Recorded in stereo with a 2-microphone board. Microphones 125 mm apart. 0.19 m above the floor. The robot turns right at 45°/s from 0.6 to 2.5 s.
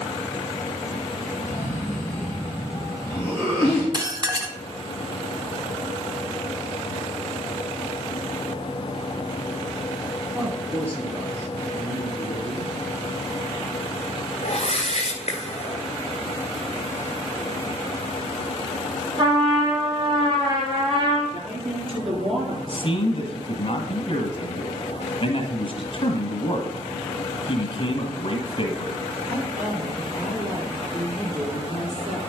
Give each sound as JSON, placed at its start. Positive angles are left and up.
{"t": 1.4, "sound": "a cough", "azimuth_deg": 120, "distance_m": 3.0}
{"t": 3.9, "sound": "dishes clattering", "side_deg": -30, "distance_m": 0.9}
{"t": 10.3, "sound": "a man speaking", "side_deg": -20, "distance_m": 1.8}
{"t": 14.4, "sound": "a whoosh", "side_deg": 60, "distance_m": 1.7}
{"t": 19.2, "sound": "a trumpet", "side_deg": -40, "distance_m": 2.5}
{"t": 21.3, "sound": "a woman speaking", "side_deg": -55, "distance_m": 2.5}
{"t": 22.7, "sound": "a man speaking", "side_deg": 45, "distance_m": 1.4}
{"t": 29.3, "sound": "a woman speaking", "side_deg": -60, "distance_m": 3.5}